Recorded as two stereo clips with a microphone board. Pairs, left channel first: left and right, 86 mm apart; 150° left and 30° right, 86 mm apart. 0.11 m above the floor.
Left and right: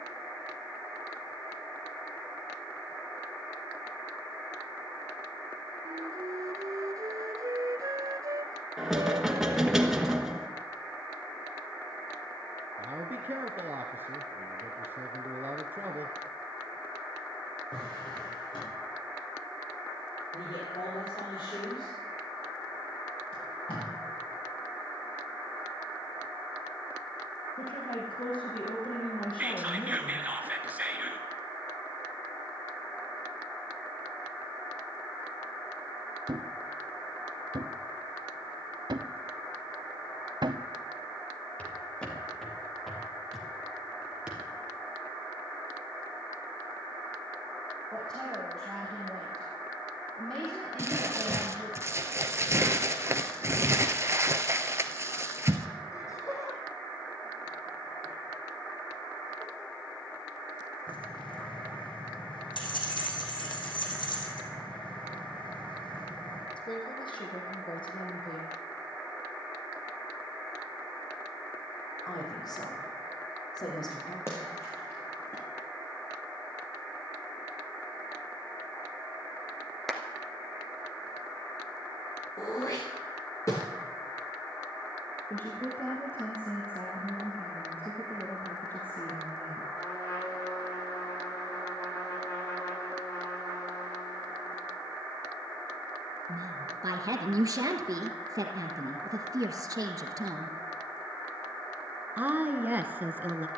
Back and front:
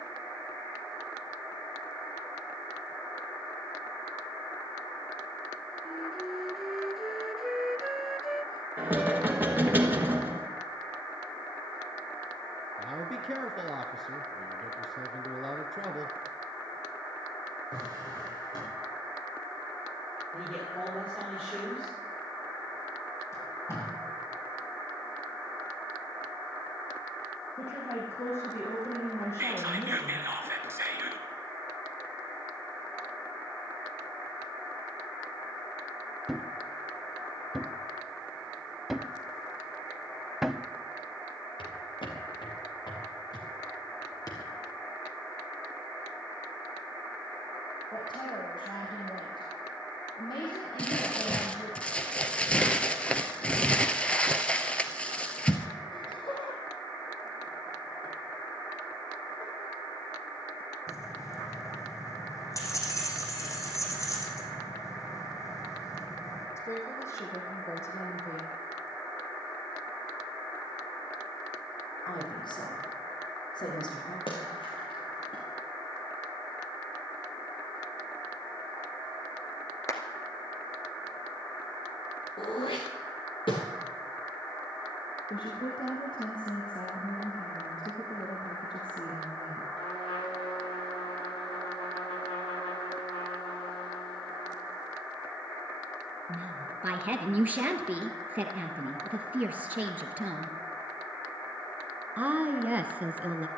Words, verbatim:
Now be careful, officer, or you get yourself into a lot of trouble. Did you get all that's on his shoes? Put your head close to the opening in my shower and listen. What terror was ranting in it? Amazing insight on your... Sprinkle with sugar converted M P. I think so, said Mister Parker. Would you put down the ten cents out in your hand and pick up a little package of seed on the way? No, by heaven, you shan't be, said Anthony with a fierce change of tone. Ah, yes, says Illa.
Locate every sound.
5.8 s a flute: 115° right, 0.7 m
8.8 s knocking: 10° right, 1.4 m
12.8 s a man speaking: 125° right, 1.1 m
17.7 s a drawer: 115° left, 9.5 m
20.3 s a man speaking: 75° left, 8 m
23.3 s tape being pulled: 95° left, 10 m
27.6 s a woman speaking: 90° left, 4.5 m
29.4 s whispering: 40° right, 1.6 m
36.3 s a thud: 115° right, 0.9 m
41.6 s footsteps: 165° left, 3.5 m; by 44.5 s 165° right, 4 m
47.9 s a woman speaking: 170° left, 4 m
50.8 s crumpling: 135° right, 1.1 m
55.9 s laughter: 140° left, 5.5 m
60.9 s keys jangling: 100° left, 3 m
66.6 s a woman speaking: 95° left, 4 m
72.1 s a woman speaking: 125° left, 5 m
74.3 s a splash: 150° left, 4.5 m
79.9 s a clap: 175° left, 1.7 m
82.4 s throat clearing: 140° left, 3.5 m
85.3 s a woman speaking: 150° left, 2.5 m
89.8 s a trumpet: 145° left, 4.5 m
96.3 s a woman speaking: 90° right, 1.6 m
102.2 s a woman speaking: 65° right, 1.1 m